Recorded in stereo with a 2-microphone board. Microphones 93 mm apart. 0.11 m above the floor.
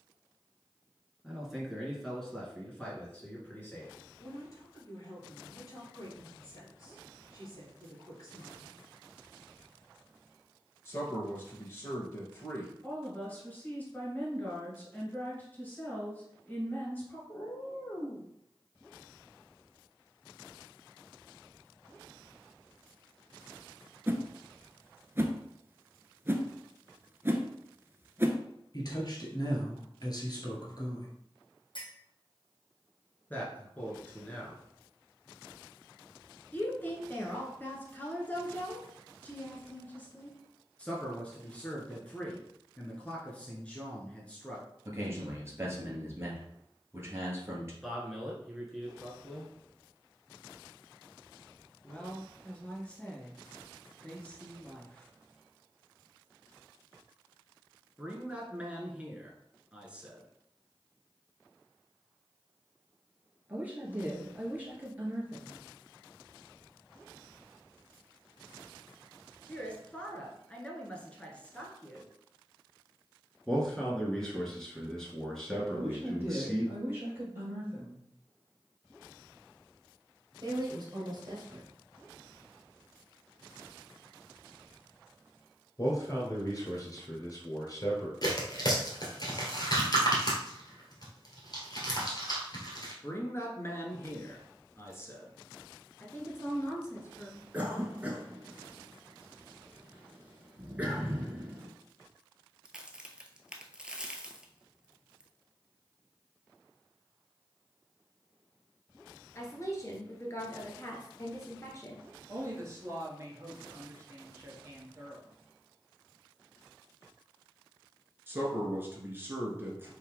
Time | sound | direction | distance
1.2 | a man speaking | 5° right (ahead or behind) | 1.8 m
4.2 | a woman speaking | 40° left (ahead or behind) | 2.5 m
10.8 | a man speaking | 25° left (ahead or behind) | 2 m
12.8 | a woman speaking | 20° left (ahead or behind) | 1.8 m
17.3 | a cat meowing | 50° left (ahead or behind) | 1.3 m
24.1 | a whoosh | 25° right (ahead or behind) | 0.6 m
28.7 | a man speaking | 50° left (ahead or behind) | 1.6 m
31.8 | a clink | 65° left (ahead or behind) | 2 m
33.3 | a man speaking | 20° left (ahead or behind) | 1.2 m
36.5 | a woman speaking | 20° left (ahead or behind) | 1.1 m
40.8 | a man speaking | 15° left (ahead or behind) | 1.1 m
44.9 | a man speaking | 30° right (ahead or behind) | 1.8 m
47.8 | a man speaking | centre (ahead or behind) | 1.2 m
51.8 | a woman speaking | 15° left (ahead or behind) | 1.2 m
58.0 | a man speaking | 10° right (ahead or behind) | 1.1 m
63.5 | a woman speaking | 20° right (ahead or behind) | 1.8 m
69.5 | a woman speaking | 15° left (ahead or behind) | 1.2 m
73.5 | a man speaking | 5° left (ahead or behind) | 1.2 m
75.7 | a woman speaking | 20° right (ahead or behind) | 2.5 m
80.4 | a woman speaking | 50° right (ahead or behind) | 1.9 m
85.8 | a man speaking | 40° left (ahead or behind) | 1.6 m
88.2 | tearing paper | 50° left (ahead or behind) | 1.6 m
93.0 | a man speaking | 30° left (ahead or behind) | 1.2 m
96.0 | a woman speaking | 30° left (ahead or behind) | 1.3 m
97.5 | a cough | 15° right (ahead or behind) | 1.1 m
102.7 | a crack | 10° right (ahead or behind) | 0.7 m
109.3 | a woman speaking | 30° left (ahead or behind) | 1.4 m
112.3 | a woman speaking | 35° right (ahead or behind) | 1.4 m
118.3 | a man speaking | 25° right (ahead or behind) | 1.4 m